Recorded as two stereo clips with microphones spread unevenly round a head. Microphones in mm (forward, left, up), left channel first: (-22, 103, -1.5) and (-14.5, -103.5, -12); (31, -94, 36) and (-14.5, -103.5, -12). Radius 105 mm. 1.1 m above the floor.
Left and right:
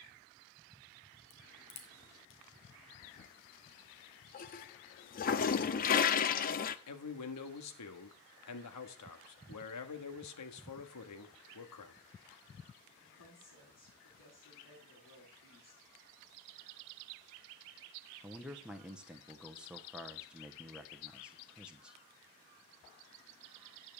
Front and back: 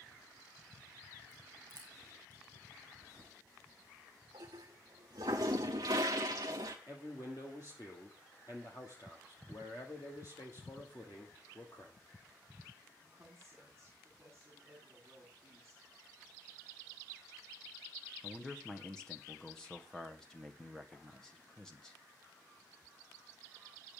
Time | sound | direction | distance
1.3 | a crack | 110° left | 2.5 m
3.0 | a toilet flushing | 110° left | 0.6 m
6.9 | a man speaking | 80° left | 1.4 m
13.0 | a woman speaking | 110° left | 8.5 m
18.2 | a man speaking | 165° right | 0.9 m